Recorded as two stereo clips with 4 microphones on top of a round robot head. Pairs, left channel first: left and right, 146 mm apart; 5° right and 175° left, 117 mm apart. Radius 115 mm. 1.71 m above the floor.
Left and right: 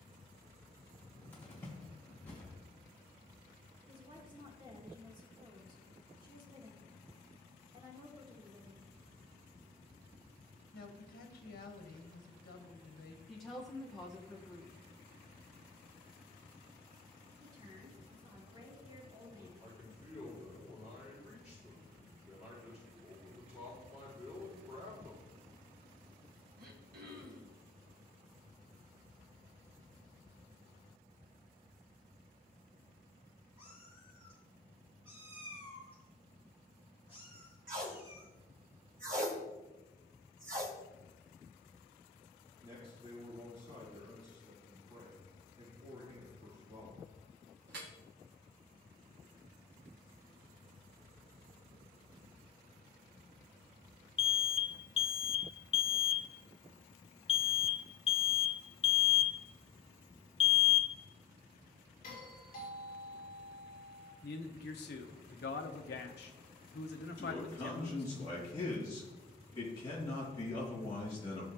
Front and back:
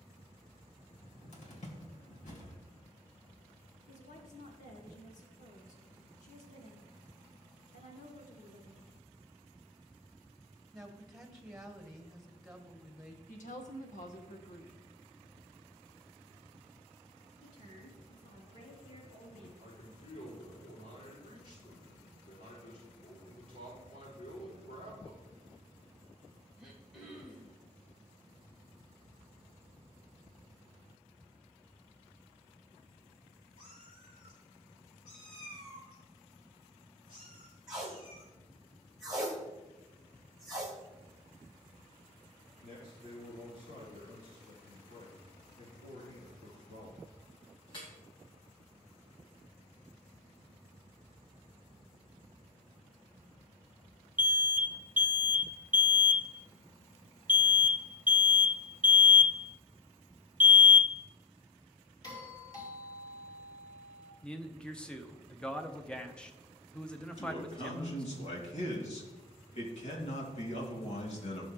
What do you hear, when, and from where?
0.9 s a cupboard door: 10° left, 2.5 m
3.9 s a woman speaking: 25° right, 2.0 m
10.7 s a woman speaking: 85° left, 1.5 m
13.3 s a woman speaking: straight ahead, 1.7 m
17.4 s a woman speaking: 25° right, 3.5 m
19.6 s a man speaking: straight ahead, 5.5 m
26.6 s throat clearing: 100° right, 1.5 m
33.6 s a cat meowing: 10° right, 5 m
37.7 s tape being pulled: 100° right, 1.9 m
42.6 s a man speaking: 20° right, 4 m
47.7 s dripping: 70° right, 1.9 m
54.2 s an alarm: 105° left, 0.7 m
62.0 s a doorbell: 50° left, 4 m
64.2 s a man speaking: 75° left, 1.0 m
67.2 s a man speaking: 20° left, 3 m